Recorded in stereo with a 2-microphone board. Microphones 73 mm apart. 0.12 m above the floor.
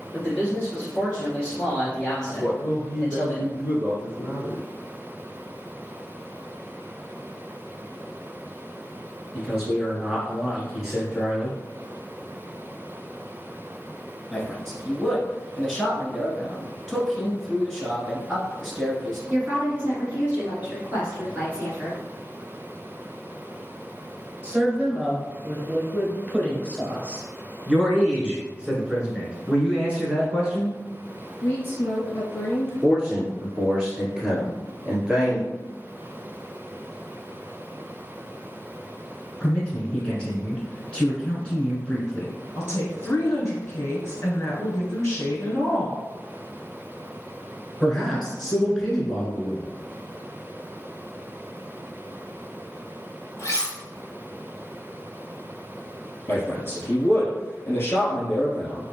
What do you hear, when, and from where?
0.1 s a man speaking: 15° left (ahead or behind), 1.8 m
2.4 s a man speaking: 30° right (ahead or behind), 1.3 m
9.3 s a man speaking: 10° right (ahead or behind), 1.8 m
14.3 s a man speaking: 5° right (ahead or behind), 1.2 m
19.3 s a woman speaking: 20° right (ahead or behind), 1.9 m
24.4 s a woman speaking: 20° right (ahead or behind), 1.6 m
27.7 s a man speaking: 15° right (ahead or behind), 1.1 m
31.4 s a woman speaking: 30° left (ahead or behind), 1.6 m
32.8 s a man speaking: 15° right (ahead or behind), 1.8 m
39.4 s a man speaking: 15° left (ahead or behind), 1.1 m
42.5 s a woman speaking: 20° left (ahead or behind), 1.1 m
47.8 s a man speaking: 10° left (ahead or behind), 1.4 m
53.4 s cutlery clinking: 40° left (ahead or behind), 1.6 m
56.3 s a man speaking: 30° left (ahead or behind), 2.0 m